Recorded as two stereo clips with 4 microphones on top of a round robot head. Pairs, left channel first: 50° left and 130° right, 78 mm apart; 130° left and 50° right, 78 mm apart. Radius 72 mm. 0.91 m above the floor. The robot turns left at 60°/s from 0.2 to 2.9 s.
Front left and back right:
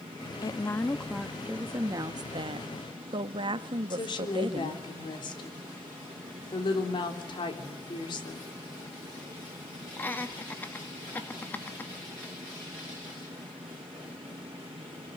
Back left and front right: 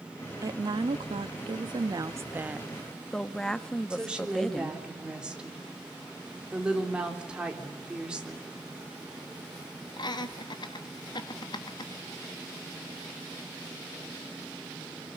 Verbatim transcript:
At nine o'clock, it was announced that, though raffling was so forbidden, she lay back and rested. Her little mouth tightened fiercely.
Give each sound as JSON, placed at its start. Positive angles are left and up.
{"t": 0.4, "sound": "a woman speaking", "azimuth_deg": 5, "distance_m": 1.0}
{"t": 3.9, "sound": "a woman speaking", "azimuth_deg": 30, "distance_m": 3.5}
{"t": 10.0, "sound": "laughter", "azimuth_deg": 110, "distance_m": 2.0}